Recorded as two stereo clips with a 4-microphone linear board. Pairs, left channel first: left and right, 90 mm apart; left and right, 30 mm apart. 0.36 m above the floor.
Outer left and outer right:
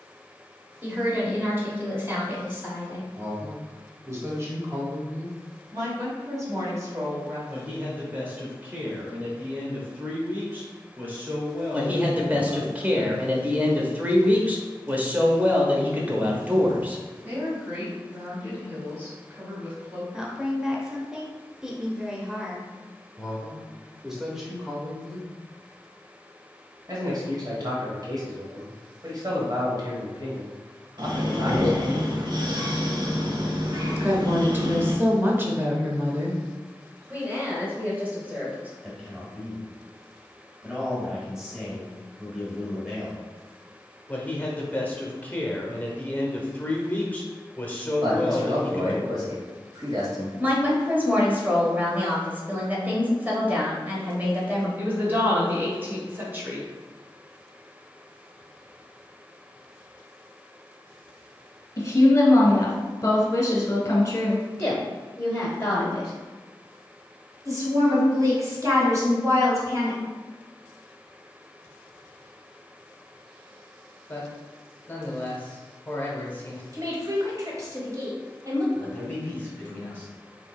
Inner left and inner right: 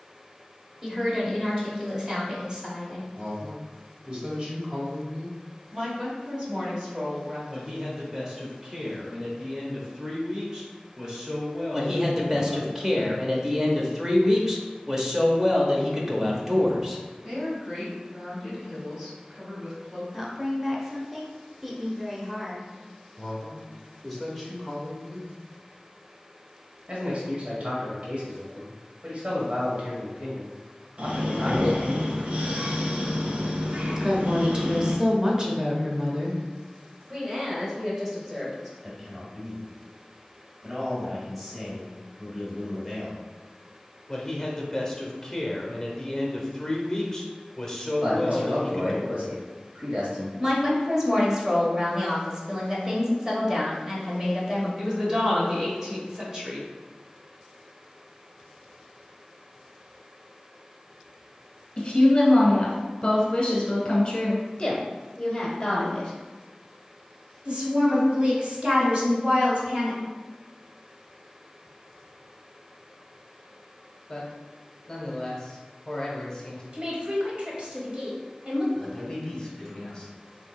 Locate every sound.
0.8 s a woman speaking: 25° right (ahead or behind), 1.5 m
3.1 s a man speaking: 30° right (ahead or behind), 1.5 m
5.7 s a woman speaking: 40° right (ahead or behind), 1.8 m
7.5 s a man speaking: 20° right (ahead or behind), 1.0 m
11.7 s a man speaking: 20° right (ahead or behind), 0.8 m
17.2 s a woman speaking: 20° right (ahead or behind), 1.9 m
20.1 s a woman speaking: 5° right (ahead or behind), 0.9 m
23.2 s a man speaking: 5° right (ahead or behind), 0.8 m
26.9 s a man speaking: 45° right (ahead or behind), 1.3 m
31.0 s breathing: 50° right (ahead or behind), 0.7 m
34.0 s a woman speaking: 25° right (ahead or behind), 0.9 m
37.1 s a woman speaking: 20° right (ahead or behind), 1.9 m
38.8 s a man speaking: 5° right (ahead or behind), 1.8 m
44.1 s a man speaking: 20° left (ahead or behind), 0.9 m
48.0 s a man speaking: 45° right (ahead or behind), 1.9 m
50.4 s a woman speaking: 20° right (ahead or behind), 1.3 m
54.8 s a woman speaking: 25° right (ahead or behind), 1.4 m
61.8 s a woman speaking: 35° left (ahead or behind), 1.5 m
64.6 s a woman speaking: 15° left (ahead or behind), 1.0 m
67.5 s a woman speaking: 40° right (ahead or behind), 1.9 m
74.1 s a man speaking: 20° left (ahead or behind), 1.0 m
76.7 s a woman speaking: 40° right (ahead or behind), 1.4 m
78.8 s a man speaking: 20° left (ahead or behind), 1.6 m